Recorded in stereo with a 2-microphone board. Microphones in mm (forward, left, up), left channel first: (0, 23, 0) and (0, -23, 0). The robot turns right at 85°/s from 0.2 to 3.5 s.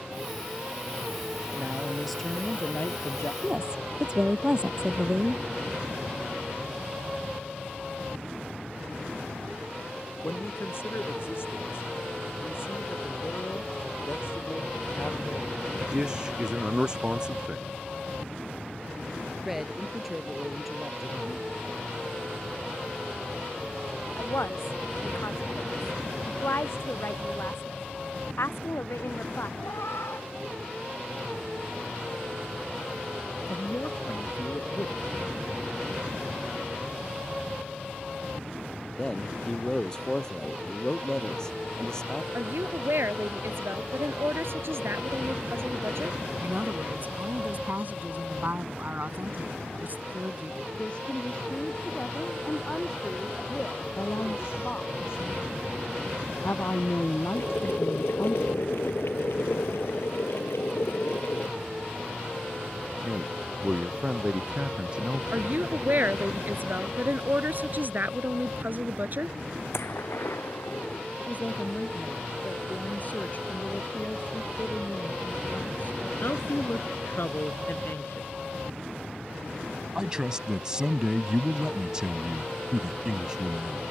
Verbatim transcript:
Now in this tournament, the knight could drop. Yes, it's very pleasant, said Levine. When we consider existence, we see that the mineral, vegetable, animal dish is an unresponsive thing. Red imperturbably interrupted him. I was, in consequence, obliged to write you last night, asking a written reply. From your point of view, it would. Then he rose forthright, wrote letters, and despite... Are you aware, Lady Isabel, that an order such as that would only puzzle the budget? In other words, only those passages in the Bible are authentic. It's the clergy. This can be true together and untrue at will. By own spot, have I no light to bring comfort? Nay, were your friend Lady Catherine to know... Are you aware, Lady Isabel, that an order such as that would only puzzle the butcher? It's like a nightmare, that blind search under the pale three-quarter moon in the glass. Elsie looked troubled and anxious. I trust that someday you will let me tell you who that English woman is.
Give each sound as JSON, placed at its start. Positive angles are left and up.
{"t": 1.5, "sound": "a man speaking", "azimuth_deg": -45}
{"t": 3.4, "sound": "a woman speaking", "side_deg": -15}
{"t": 10.2, "sound": "a man speaking", "side_deg": 60}
{"t": 15.8, "sound": "a man speaking", "side_deg": -20}
{"t": 19.4, "sound": "a woman speaking", "side_deg": -10}
{"t": 24.2, "sound": "a woman speaking", "side_deg": 65}
{"t": 29.6, "sound": "a cat meowing", "side_deg": 75}
{"t": 33.5, "sound": "a man speaking", "side_deg": 65}
{"t": 39.0, "sound": "a man speaking", "side_deg": 15}
{"t": 42.3, "sound": "a woman speaking", "side_deg": -70}
{"t": 46.4, "sound": "a woman speaking", "side_deg": -45}
{"t": 50.7, "sound": "a woman speaking", "side_deg": 25}
{"t": 54.0, "sound": "a woman speaking", "side_deg": 70}
{"t": 57.4, "sound": "boiling", "side_deg": 70}
{"t": 63.0, "sound": "a man speaking", "side_deg": -25}
{"t": 65.3, "sound": "a woman speaking", "side_deg": -50}
{"t": 69.7, "sound": "a gunshot", "side_deg": 70}
{"t": 71.2, "sound": "a woman speaking", "side_deg": 40}
{"t": 76.2, "sound": "a woman speaking", "side_deg": 60}
{"t": 80.0, "sound": "a man speaking", "side_deg": -20}